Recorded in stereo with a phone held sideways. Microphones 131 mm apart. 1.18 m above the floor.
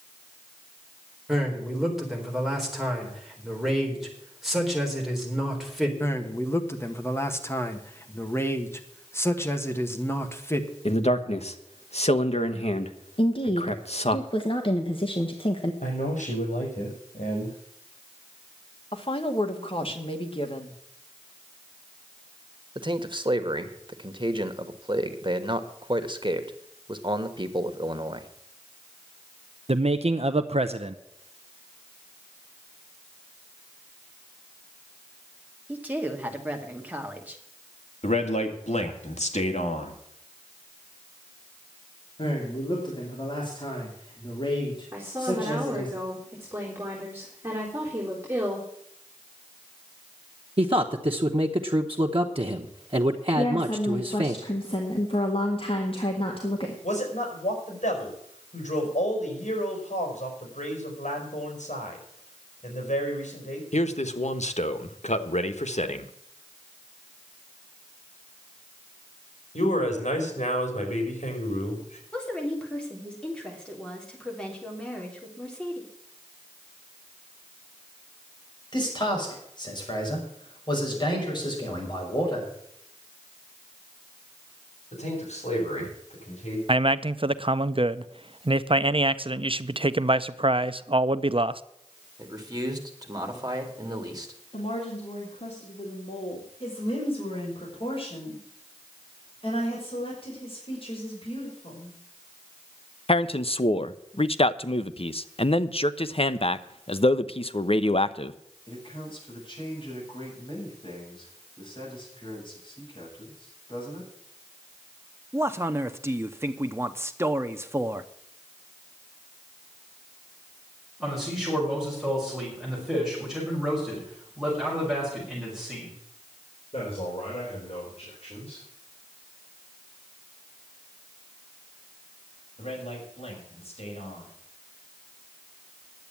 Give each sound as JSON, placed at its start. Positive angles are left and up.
{"t": 1.3, "sound": "a man speaking", "side_deg": 0, "distance_m": 4.0}
{"t": 6.0, "sound": "a man speaking", "side_deg": 20, "distance_m": 1.7}
{"t": 10.8, "sound": "a man speaking", "side_deg": 60, "distance_m": 1.2}
{"t": 13.2, "sound": "a woman speaking", "side_deg": 45, "distance_m": 1.2}
{"t": 15.8, "sound": "a man speaking", "side_deg": 90, "distance_m": 6.5}
{"t": 18.9, "sound": "a woman speaking", "side_deg": 50, "distance_m": 2.0}
{"t": 22.8, "sound": "a man speaking", "side_deg": -40, "distance_m": 1.2}
{"t": 29.7, "sound": "a man speaking", "side_deg": -55, "distance_m": 0.6}
{"t": 35.7, "sound": "a woman speaking", "side_deg": -15, "distance_m": 2.0}
{"t": 38.0, "sound": "a man speaking", "side_deg": 70, "distance_m": 2.0}
{"t": 42.2, "sound": "a man speaking", "side_deg": 40, "distance_m": 3.5}
{"t": 44.9, "sound": "a woman speaking", "side_deg": -20, "distance_m": 4.0}
{"t": 50.6, "sound": "a man speaking", "side_deg": -45, "distance_m": 0.9}
{"t": 53.4, "sound": "a woman speaking", "side_deg": 50, "distance_m": 1.7}
{"t": 56.8, "sound": "a man speaking", "side_deg": 80, "distance_m": 5.0}
{"t": 63.7, "sound": "a man speaking", "side_deg": 70, "distance_m": 1.1}
{"t": 69.5, "sound": "a man speaking", "side_deg": 80, "distance_m": 4.0}
{"t": 72.1, "sound": "a woman speaking", "side_deg": 5, "distance_m": 3.5}
{"t": 78.7, "sound": "a man speaking", "side_deg": 35, "distance_m": 6.0}
{"t": 84.9, "sound": "a man speaking", "side_deg": 65, "distance_m": 8.0}
{"t": 86.7, "sound": "a man speaking", "side_deg": -45, "distance_m": 0.6}
{"t": 92.2, "sound": "a man speaking", "side_deg": -30, "distance_m": 2.5}
{"t": 94.5, "sound": "a woman speaking", "side_deg": 65, "distance_m": 2.5}
{"t": 96.6, "sound": "a woman speaking", "side_deg": 50, "distance_m": 6.0}
{"t": 103.1, "sound": "a man speaking", "side_deg": 50, "distance_m": 0.6}
{"t": 108.7, "sound": "a man speaking", "side_deg": 40, "distance_m": 8.0}
{"t": 115.3, "sound": "a man speaking", "side_deg": -20, "distance_m": 0.7}
{"t": 121.0, "sound": "a man speaking", "side_deg": -5, "distance_m": 6.0}
{"t": 126.7, "sound": "a man speaking", "side_deg": 55, "distance_m": 4.0}
{"t": 132.6, "sound": "a man speaking", "side_deg": 55, "distance_m": 6.0}